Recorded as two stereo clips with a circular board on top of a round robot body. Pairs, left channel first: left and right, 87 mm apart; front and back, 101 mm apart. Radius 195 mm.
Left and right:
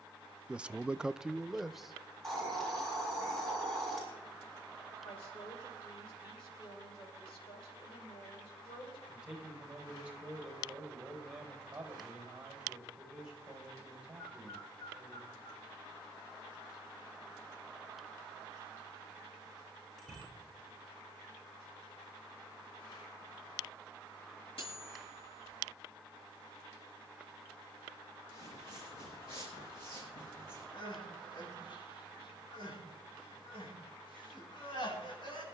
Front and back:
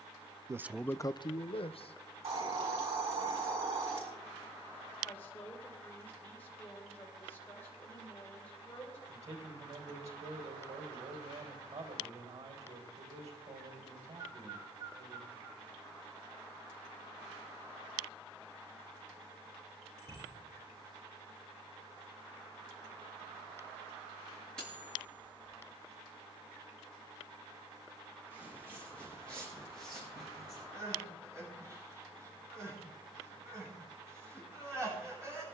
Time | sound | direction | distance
0.5 | a man speaking | 160° right | 0.6 m
2.2 | a hiss | 175° left | 6.5 m
5.0 | a woman speaking | 70° left | 4.5 m
9.1 | a man speaking | 170° right | 4 m
14.2 | a bird | 145° left | 3 m
20.0 | a bicycle bell | 175° left | 8 m
24.6 | cutlery clinking | 85° left | 8 m
28.3 | footsteps | 110° left | 4 m
30.7 | crying | 120° left | 9 m